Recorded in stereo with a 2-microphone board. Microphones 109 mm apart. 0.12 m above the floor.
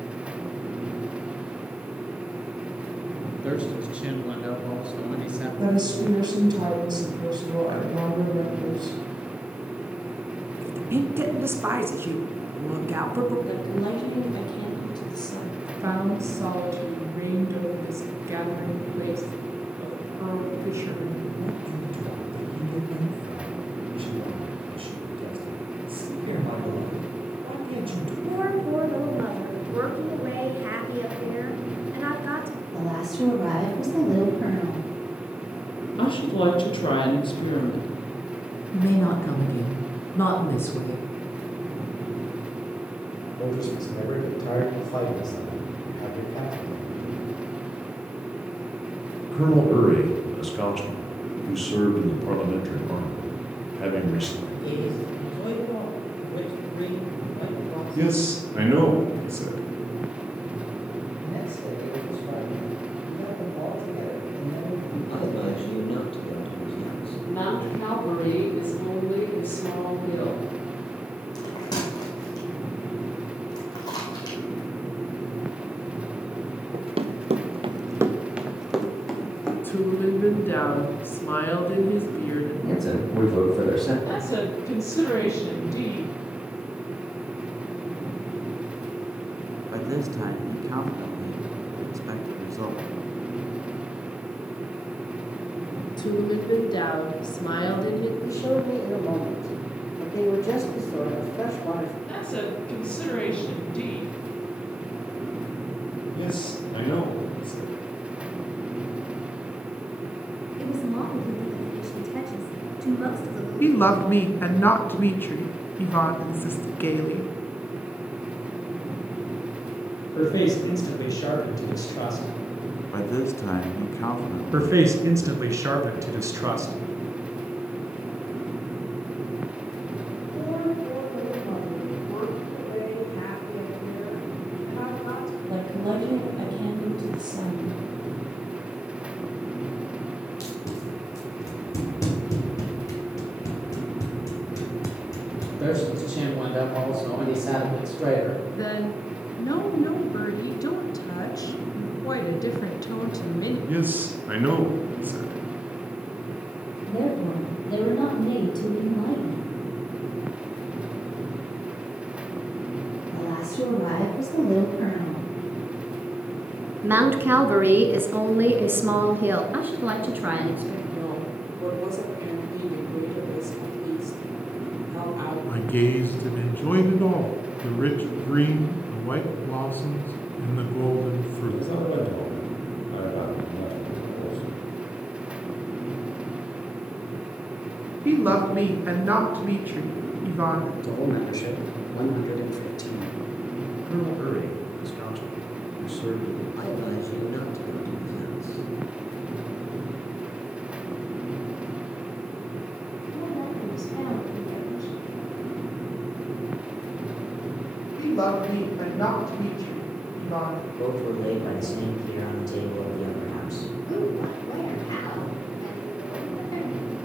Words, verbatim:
Thurston's chin went up also, and he sat. Let us fear some tidings of those who are longer members. He didn't despise you. Look out for the lightning I can't into the sun. Found solitude reigned over this gathering place of pearl fishermen. Here, my Lord, why can't you do poor, poor little mother, working away, happy up here, and I've got to. The last to arrive was the little colonel. I should like to try an experiment. May not come again. Not in this way. Moses was never tired of fighting this time. Have your captain. Colonel Urry, a Scotsman, who served in the parliamentary army, having recently. Yes, I know, he said. Next day it was Friday. We got them all together and then I advise you not to go to his house. Mount Calvary is only a small hill. Tulin Dowd smiled in his beard. Hanson, we vote for their sentence. That's a consideration indeed. By this time, he confidently expected the result. Tulin Dowd smiled in his. He showed me in a moment that they were just the sort of freshwater. That's a consideration indeed. Yes, I know. To most of the he loved me and not Dmitri, Ivan insisted gaily. Her face instantly sharpened to distrust. By this time, he confidently. Her face instantly sharpened to distrust. Like lighting a candle to the sun. Thurston's chin went up also, and he sat a bit straighter. Then, no, no, Bertie, don't touch. Quite a different tone to Minnie. Yes, I know, he said. Therefore, they were not made to enlighten. The last to arrive was the little colonel. Mount Calvary is only a small hill. I should like to try an experiment. No, what wasn't anything in greater risk at least. How out. I gazed and enjoyed it all. The rich green, the white blossoms, and the golden fruit. It's not right all. He loved me and not Dmitri, Ivan. Total membership, one hundred fifteen. Colonel Urry, a Scotsman, who served in the. I advise you not to go to his house. He loved me and not Dmitri, Ivan. Both were laid by the same peer on the table of the upper house. Ooh, where? How?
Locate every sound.
3.4 s a man speaking: 10° right (ahead or behind), 1.6 m
5.6 s a woman speaking: 40° right (ahead or behind), 3 m
10.6 s a woman speaking: 20° right (ahead or behind), 1.3 m
13.5 s a woman speaking: 45° left (ahead or behind), 2.5 m
15.6 s a woman speaking: 25° right (ahead or behind), 2.5 m
21.4 s a man speaking: 55° right (ahead or behind), 2 m
28.2 s a woman speaking: 20° right (ahead or behind), 1.8 m
32.7 s a woman speaking: 5° right (ahead or behind), 4 m
36.0 s a woman speaking: 55° left (ahead or behind), 2.5 m
38.7 s a woman speaking: 25° left (ahead or behind), 2.0 m
43.4 s a man speaking: 40° left (ahead or behind), 5 m
49.3 s a man speaking: centre (ahead or behind), 2.5 m
54.4 s a man speaking: 45° left (ahead or behind), 5 m
58.0 s a man speaking: 25° right (ahead or behind), 2.5 m
61.2 s a man speaking: 25° right (ahead or behind), 4.5 m
65.1 s a man speaking: 65° left (ahead or behind), 3.5 m
67.3 s a woman speaking: 20° left (ahead or behind), 3.5 m
71.3 s a bell: 40° left (ahead or behind), 3.5 m
76.7 s running footsteps: 60° right (ahead or behind), 1.3 m; by 79.5 s 5° left (ahead or behind), 3 m
79.6 s a woman speaking: 20° left (ahead or behind), 1.8 m
82.6 s a man speaking: 5° left (ahead or behind), 4.5 m
84.0 s a woman speaking: 35° left (ahead or behind), 4 m
89.7 s a man speaking: 30° right (ahead or behind), 1.2 m
96.0 s a woman speaking: 45° left (ahead or behind), 1.7 m
98.2 s a man speaking: 35° left (ahead or behind), 4 m
102.1 s a woman speaking: 10° left (ahead or behind), 3 m
106.2 s a man speaking: 50° left (ahead or behind), 3.5 m
110.6 s a woman speaking: 5° right (ahead or behind), 1.8 m
113.6 s a woman speaking: 20° left (ahead or behind), 1.1 m
120.2 s a man speaking: 35° left (ahead or behind), 3.5 m
122.9 s a man speaking: 30° left (ahead or behind), 1.1 m
124.5 s a man speaking: 30° right (ahead or behind), 1.6 m
130.3 s a woman speaking: 35° left (ahead or behind), 6 m
135.5 s a woman speaking: 35° right (ahead or behind), 3 m
140.4 s tape being pulled: 35° left (ahead or behind), 3 m
145.6 s a man speaking: 15° right (ahead or behind), 4 m
148.5 s a woman speaking: 35° left (ahead or behind), 1.3 m
153.7 s a man speaking: 15° right (ahead or behind), 1.4 m
156.9 s a woman speaking: 45° left (ahead or behind), 4 m
163.1 s a woman speaking: 35° left (ahead or behind), 2.5 m
166.8 s a woman speaking: 20° right (ahead or behind), 1.2 m
169.5 s a woman speaking: 15° right (ahead or behind), 1.2 m
170.9 s a woman speaking: 25° right (ahead or behind), 3 m
175.5 s a man speaking: 20° left (ahead or behind), 1.1 m
181.4 s a man speaking: 60° left (ahead or behind), 2.5 m
188.1 s a woman speaking: 15° right (ahead or behind), 1.7 m
190.8 s a man speaking: 40° left (ahead or behind), 2.0 m
193.8 s a man speaking: centre (ahead or behind), 2.5 m
196.6 s a man speaking: 30° left (ahead or behind), 2 m
203.1 s a woman speaking: 40° left (ahead or behind), 6 m
208.0 s a woman speaking: 35° left (ahead or behind), 6 m
210.8 s a man speaking: 45° left (ahead or behind), 5.5 m
213.9 s a woman speaking: 35° left (ahead or behind), 5.5 m